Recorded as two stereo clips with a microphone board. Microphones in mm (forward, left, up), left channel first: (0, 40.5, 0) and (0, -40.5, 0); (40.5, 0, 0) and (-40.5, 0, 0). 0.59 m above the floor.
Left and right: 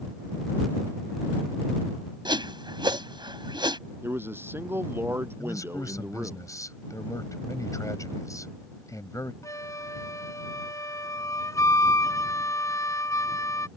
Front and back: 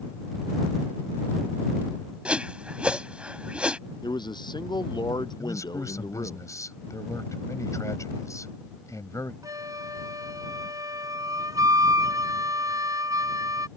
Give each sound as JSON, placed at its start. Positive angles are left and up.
{"t": 2.2, "sound": "a whoosh", "azimuth_deg": -105}
{"t": 4.0, "sound": "a man speaking", "azimuth_deg": -25}
{"t": 5.4, "sound": "a man speaking", "azimuth_deg": 45}
{"t": 9.4, "sound": "a flute", "azimuth_deg": 140}